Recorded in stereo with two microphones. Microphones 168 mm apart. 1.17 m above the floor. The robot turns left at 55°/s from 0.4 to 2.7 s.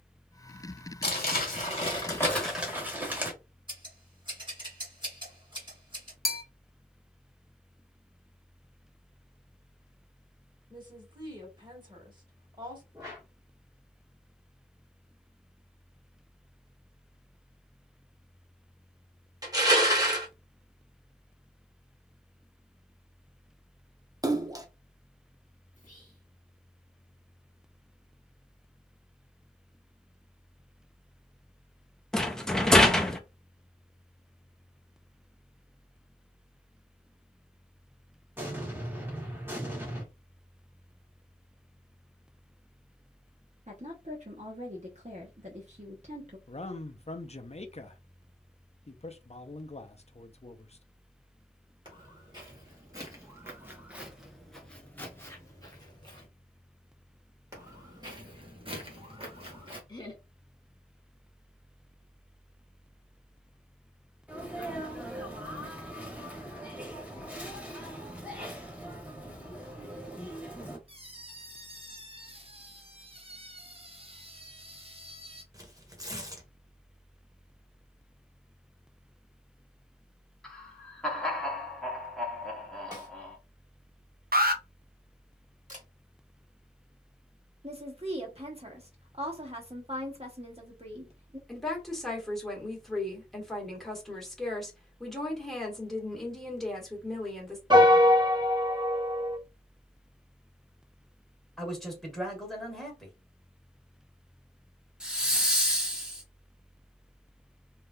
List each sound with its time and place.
1.0 s crumpling: 80° left, 1.5 m; by 3.3 s 10° right, 1.5 m
3.7 s scissors: 30° right (ahead or behind), 1.9 m
6.2 s a bell: 60° left (ahead or behind), 0.6 m
10.7 s a woman speaking: 25° right (ahead or behind), 1.6 m
12.9 s a whoosh: 20° right (ahead or behind), 1.3 m
19.4 s crushing: 20° right (ahead or behind), 1.1 m
24.2 s a splash: 20° right (ahead or behind), 0.6 m
25.7 s whispering: 45° left (ahead or behind), 1.3 m
32.1 s a rattle: 5° left (ahead or behind), 0.6 m
38.4 s an explosion: 15° right (ahead or behind), 1.3 m
43.7 s a woman speaking: 45° right (ahead or behind), 0.8 m
46.5 s a man speaking: 40° left (ahead or behind), 0.5 m
51.9 s footsteps: 25° right (ahead or behind), 2.0 m; by 56.3 s 30° left (ahead or behind), 1.4 m
57.5 s footsteps: 15° right (ahead or behind), 1.7 m; by 59.8 s 30° right (ahead or behind), 1.7 m
59.9 s laughter: 25° left (ahead or behind), 0.7 m
64.3 s a sneeze: 10° right (ahead or behind), 1.4 m
70.9 s a squeak: 35° right (ahead or behind), 0.7 m
75.5 s tearing paper: 20° right (ahead or behind), 0.9 m
80.4 s laughter: 5° left (ahead or behind), 1.0 m
82.9 s a snare drum: 25° right (ahead or behind), 1.5 m
84.3 s an alarm: 60° right (ahead or behind), 0.6 m
85.7 s a camera shutter: 45° right (ahead or behind), 1.7 m
87.6 s a woman speaking: 35° right (ahead or behind), 1.3 m
91.5 s a woman speaking: centre (ahead or behind), 1.4 m
97.7 s a piano: 25° right (ahead or behind), 0.6 m
101.6 s a man speaking: centre (ahead or behind), 1.5 m
105.0 s a hiss: 5° right (ahead or behind), 1.3 m